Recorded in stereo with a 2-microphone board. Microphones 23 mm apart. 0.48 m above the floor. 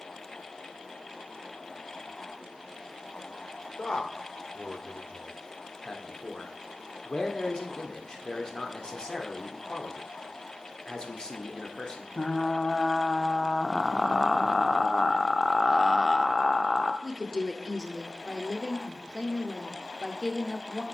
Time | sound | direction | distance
3.8 | a man speaking | 50° left (ahead or behind) | 1.0 m
5.8 | a man speaking | 30° left (ahead or behind) | 1.2 m
12.2 | frying | 25° left (ahead or behind) | 0.5 m
17.0 | a woman speaking | 30° left (ahead or behind) | 0.9 m